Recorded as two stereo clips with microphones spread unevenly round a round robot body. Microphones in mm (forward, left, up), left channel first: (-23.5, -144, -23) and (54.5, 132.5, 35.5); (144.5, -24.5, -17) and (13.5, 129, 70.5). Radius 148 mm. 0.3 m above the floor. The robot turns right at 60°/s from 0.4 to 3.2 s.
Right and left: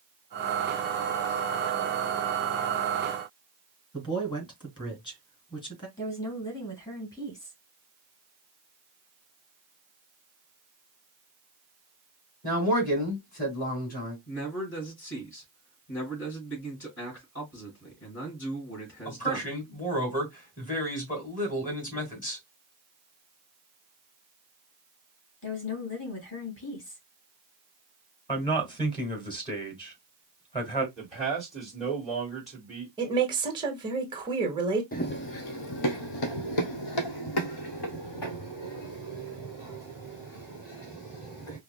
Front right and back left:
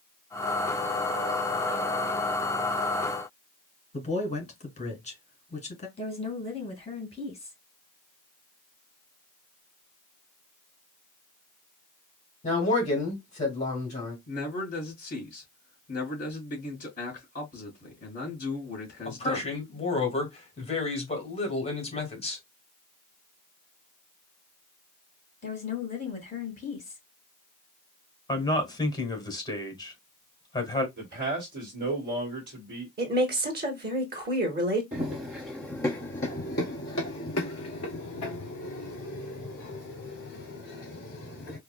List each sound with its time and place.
3.9 s a man speaking: 45° right, 2.5 m
6.0 s a woman speaking: 40° right, 2 m
12.4 s a man speaking: 60° right, 2.5 m
14.3 s a man speaking: 70° right, 3 m
19.1 s a man speaking: 60° right, 2.5 m
25.4 s a woman speaking: 75° right, 3 m
28.3 s a man speaking: 55° right, 1.5 m
31.0 s a man speaking: straight behind, 1.7 m
33.0 s a woman speaking: 155° left, 1.2 m
34.9 s running footsteps: 170° right, 0.8 m; by 41.6 s 70° right, 3 m